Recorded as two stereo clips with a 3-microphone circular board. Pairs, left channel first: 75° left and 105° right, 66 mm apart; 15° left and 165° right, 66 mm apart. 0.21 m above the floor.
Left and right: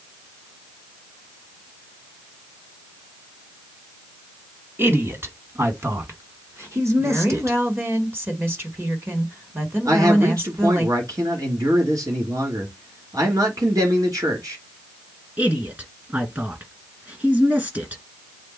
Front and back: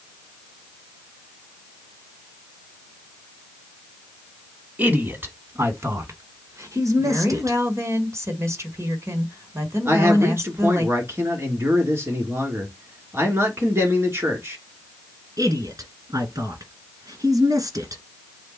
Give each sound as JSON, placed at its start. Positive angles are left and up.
{"t": 4.8, "sound": "a man speaking", "azimuth_deg": -125, "distance_m": 1.2}
{"t": 7.0, "sound": "a woman speaking", "azimuth_deg": -145, "distance_m": 1.9}
{"t": 9.8, "sound": "a man speaking", "azimuth_deg": -120, "distance_m": 2.5}
{"t": 15.4, "sound": "a man speaking", "azimuth_deg": -165, "distance_m": 2.5}